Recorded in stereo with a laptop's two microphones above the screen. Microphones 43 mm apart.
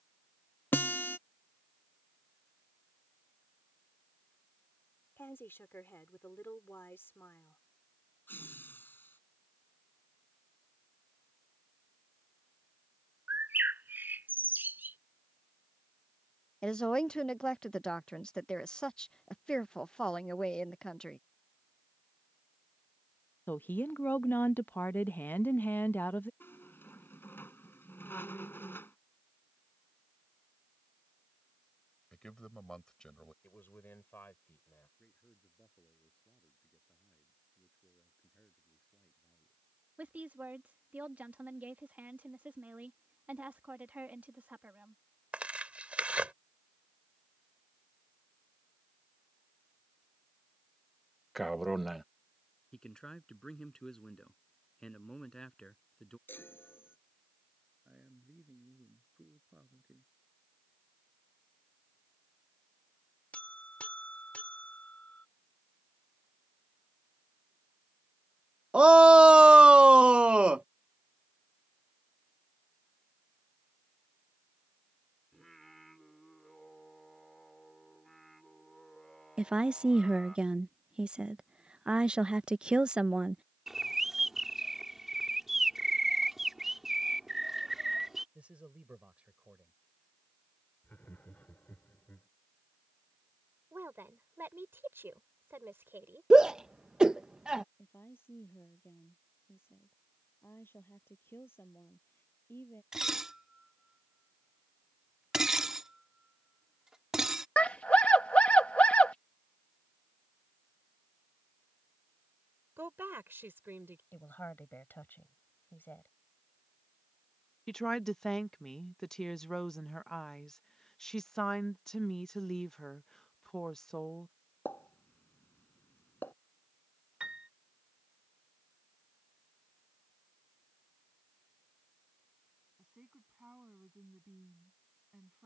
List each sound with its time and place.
0.7 s a guitar: 60° left (ahead or behind)
5.2 s a woman speaking: 80° left
8.3 s laughter: 60° left (ahead or behind)
13.3 s a bird: 60° right (ahead or behind)
16.6 s a woman speaking: 25° left (ahead or behind)
23.5 s a woman speaking: 55° left (ahead or behind)
26.4 s a squeak: 70° left (ahead or behind)
32.1 s a man speaking: 20° left (ahead or behind)
33.4 s a man speaking: 65° left (ahead or behind)
35.0 s a man speaking: 30° left (ahead or behind)
40.0 s a woman speaking: 45° right (ahead or behind)
45.3 s tearing paper: 35° right (ahead or behind)
51.4 s a man speaking: centre (ahead or behind)
52.7 s a man speaking: 15° left (ahead or behind)
56.3 s a chime: 70° left (ahead or behind)
57.9 s a man speaking: 20° right (ahead or behind)
63.3 s a buzzer: 35° left (ahead or behind)
68.7 s a shout: 25° right (ahead or behind)
75.3 s singing: 5° left (ahead or behind)
79.4 s a woman speaking: 25° right (ahead or behind)
83.7 s a bird: 10° right (ahead or behind)
88.3 s a man speaking: 35° right (ahead or behind)
90.8 s laughter: 45° left (ahead or behind)
93.7 s a woman speaking: 80° right
96.3 s a shout: 20° right (ahead or behind)
97.8 s a woman speaking: 80° left
102.9 s dishes clattering: 15° right (ahead or behind)
107.6 s a scream: 40° left (ahead or behind)
112.8 s a woman speaking: 75° right (ahead or behind)
114.1 s a woman speaking: 60° left (ahead or behind)
117.7 s a woman speaking: 15° left (ahead or behind)
124.7 s a pop: 70° left (ahead or behind)
127.2 s a piano: 35° right (ahead or behind)
132.8 s a woman speaking: 25° right (ahead or behind)